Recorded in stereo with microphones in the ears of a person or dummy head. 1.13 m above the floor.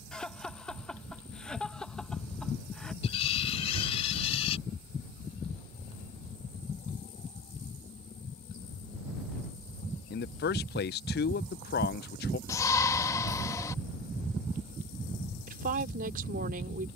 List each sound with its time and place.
0.1 s laughter: 5° left (ahead or behind)
3.0 s cutlery clinking: 40° left (ahead or behind)
10.1 s a man speaking: 45° left (ahead or behind)
12.5 s a shout: 20° left (ahead or behind)
15.5 s a woman speaking: 45° right (ahead or behind)